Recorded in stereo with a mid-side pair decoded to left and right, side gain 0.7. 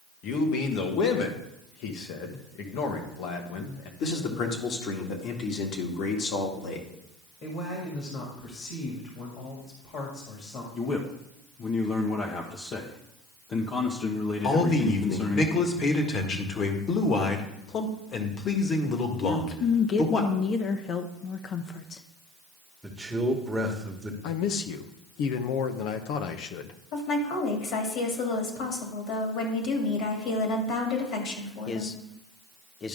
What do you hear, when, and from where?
0.2 s a man speaking: 65° left, 1.4 m
4.0 s a man speaking: 55° left, 1.8 m
7.4 s a man speaking: 50° left, 2 m
10.7 s a man speaking: 40° left, 1.0 m
14.4 s a man speaking: 40° left, 1.6 m
19.2 s a woman speaking: 40° left, 1.0 m
22.8 s a man speaking: 15° right, 1.4 m
24.2 s a man speaking: 65° left, 0.8 m
26.9 s a woman speaking: 60° left, 2.5 m
31.7 s a man speaking: 30° left, 0.9 m